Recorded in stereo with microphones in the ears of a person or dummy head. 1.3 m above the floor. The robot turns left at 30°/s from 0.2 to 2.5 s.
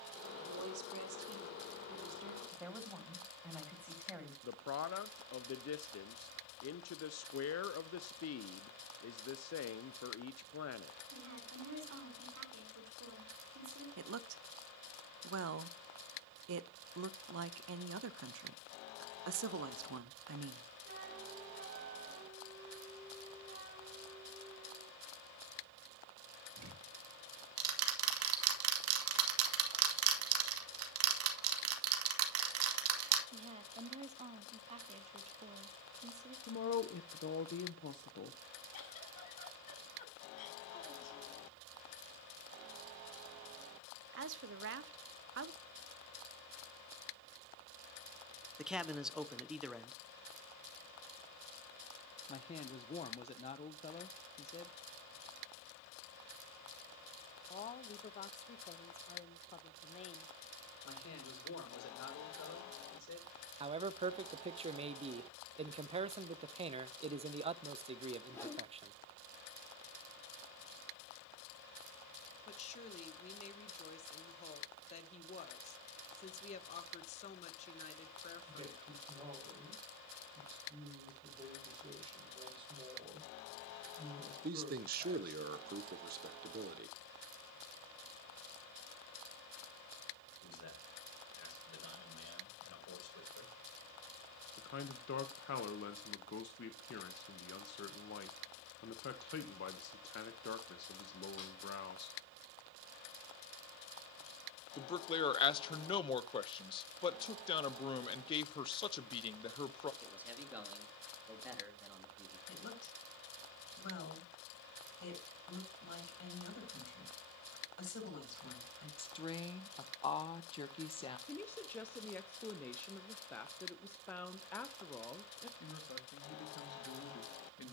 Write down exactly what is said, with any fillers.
Boys' breast heat. There was one, and I could see Terry. The product of the distance into the square of the speed is the same for each planet. It looked, well, it looked like any other country. A civilized one, I mean. Tomorrow it could all be impossible. As for the raft, I was... The cabin is open at either end. My hand was warm, was it not, old fellow? He said. All LibriVox recordings are in the public domain. My hand was warm, was it not, old fellow? He said. However perfect the picture may be, in comparison with the painter, it is in the utmost degree of imperfection. But surely we may rejoice in the hope that he was, since we have offered so much united prayer for him. These things surely are a proof of respectability. Who's that? Asked the dying man in a hoarse whisper. The kind of dark pallor lends him a ghostly appearance in the uncertain light, an effect heightened by the satanic darkness of his lowering brows. The bricklayer asked her no more questions, but took down a broom and gave her such a beating that her pro- It was heavy going, though better than on the previous. It looked, well, it looked like any other country. A civilized one. A string of odd, jerky sounds. Can you suggest any explanation of the fact that it was found, after all, at your he becomes deluded?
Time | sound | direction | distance
0.4 | a woman speaking | 70° right | 2 m
2.5 | a woman speaking | 5° right (ahead or behind) | 2 m
4.4 | a man speaking | 75° left (ahead or behind) | 0.5 m
11.1 | a woman speaking | 75° right (ahead or behind) | 4 m
14.0 | a woman speaking | 65° right (ahead or behind) | 0.6 m
20.9 | a flute | 50° right (ahead or behind) | 4.5 m
26.6 | ticking | 80° right | 2.5 m
33.3 | a woman speaking | 30° right (ahead or behind) | 0.9 m
36.5 | a woman speaking | 60° left (ahead or behind) | 0.7 m
38.7 | a giggle | 40° left (ahead or behind) | 9.5 m
44.1 | a woman speaking | 60° right (ahead or behind) | 0.7 m
48.6 | a man speaking | centre (ahead or behind) | 0.6 m
52.3 | a man speaking | 25° left (ahead or behind) | 0.5 m
57.5 | a woman speaking | 30° left (ahead or behind) | 0.7 m
60.8 | a man speaking | 80° left | 5 m
63.6 | a man speaking | 30° right (ahead or behind) | 0.5 m
68.3 | a whoosh | 10° left (ahead or behind) | 2 m
72.5 | a woman speaking | 35° left (ahead or behind) | 1.2 m
78.5 | a woman speaking | 20° right (ahead or behind) | 5 m
84.4 | a man speaking | 40° right (ahead or behind) | 0.6 m
90.4 | a man speaking | 90° left | 5.5 m
94.6 | a man speaking | 50° left (ahead or behind) | 0.8 m
101.4 | a snare drum | 40° left (ahead or behind) | 7 m
104.8 | a man speaking | 25° left (ahead or behind) | 0.7 m
110.0 | a man speaking | 5° right (ahead or behind) | 2.5 m
112.5 | a woman speaking | 65° left (ahead or behind) | 6.5 m
119.0 | a woman speaking | 20° left (ahead or behind) | 0.8 m
121.3 | a woman speaking | 10° left (ahead or behind) | 0.6 m
125.6 | a man speaking | 70° left (ahead or behind) | 1.7 m